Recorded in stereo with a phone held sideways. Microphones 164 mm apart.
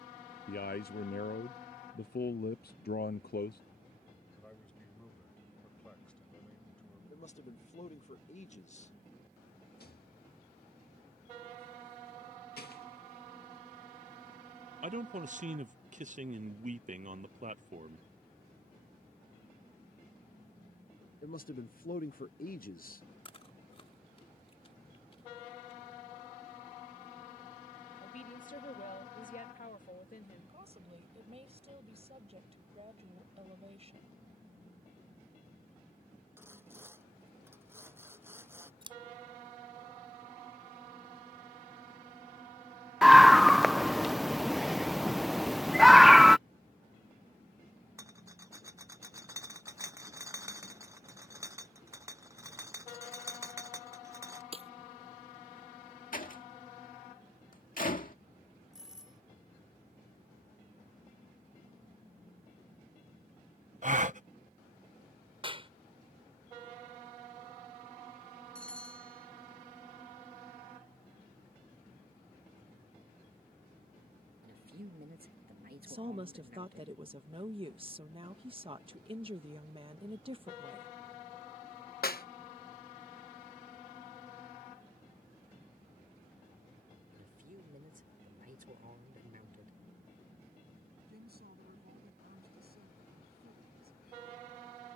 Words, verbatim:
The eyes were narrowed, the full lips drawn close. And I was bewildered, perplexed, and unable to remember. It must have been floating for ages. I don't want a scene of kissing and weeping on the platform. It must have been floating for ages. Obedience to her will was yet powerful within him. Possibly, it may still be subject to gradual elevation. Saul must have thought that it was of no use, so now he sought to injure the young man in a different way. In a few minutes, the knights were armed and mounted. King saw their revolving arms descend.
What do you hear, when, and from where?
0.5 s a man speaking: 70° left (ahead or behind)
4.4 s a man speaking: 5° left (ahead or behind)
7.1 s a man speaking: 45° left (ahead or behind)
9.8 s a rattle: 75° left (ahead or behind)
14.8 s a man speaking: 50° right (ahead or behind)
21.2 s a man speaking: 60° left (ahead or behind)
23.2 s chewing: 35° left (ahead or behind)
28.0 s a woman speaking: 55° left (ahead or behind)
30.5 s a woman speaking: 40° right (ahead or behind)
36.4 s sawing: 15° right (ahead or behind)
38.8 s scissors: 30° right (ahead or behind)
43.0 s a scream: centre (ahead or behind)
48.0 s a rattle: 20° right (ahead or behind)
54.5 s breaking glass: 35° right (ahead or behind)
56.1 s a door slam: 55° left (ahead or behind)
58.7 s a doorbell: centre (ahead or behind)
63.8 s a gasp: 50° right (ahead or behind)
65.4 s a clap: 35° right (ahead or behind)
68.5 s a bell: 5° left (ahead or behind)
74.4 s a man speaking: 70° right (ahead or behind)
75.9 s a woman speaking: 35° right (ahead or behind)
82.0 s a clap: 70° left (ahead or behind)
87.1 s a man speaking: 60° right (ahead or behind)
91.1 s a woman speaking: 75° right (ahead or behind)